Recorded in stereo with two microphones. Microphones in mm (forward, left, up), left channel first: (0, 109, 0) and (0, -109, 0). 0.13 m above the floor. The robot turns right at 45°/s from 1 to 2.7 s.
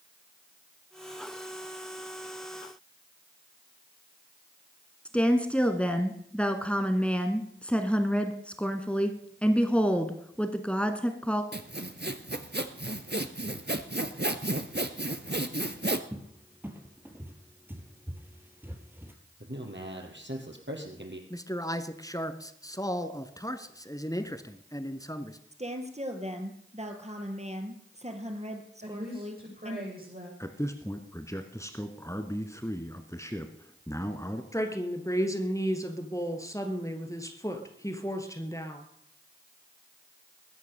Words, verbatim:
"Stand still, then, thou common man," said Hunred scornfully, "and behold what the gods have called." With no mad or senseless person can be. Mister Isaac Sharp's Saul of Tarsus is an interesting and in some respects. "Stand still, then, thou common man," said Hunred scornfully. To praise and... At this point, projectoscope R B three of the ship. Now out of striking the brazen knees of the bull suddenly with his foot, he forced him down.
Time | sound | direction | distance
5.0 | a woman speaking | 5° left (ahead or behind) | 1.2 m
11.5 | sawing | 55° right (ahead or behind) | 1.1 m
16.1 | a cupboard door | 10° right (ahead or behind) | 2.5 m
19.4 | a man speaking | 60° right (ahead or behind) | 3.5 m
21.3 | a man speaking | 15° left (ahead or behind) | 1.1 m
25.5 | a woman speaking | 35° right (ahead or behind) | 2.5 m
28.8 | a woman speaking | 45° right (ahead or behind) | 8 m
30.4 | a man speaking | 15° left (ahead or behind) | 1.2 m
34.5 | a woman speaking | 15° left (ahead or behind) | 2 m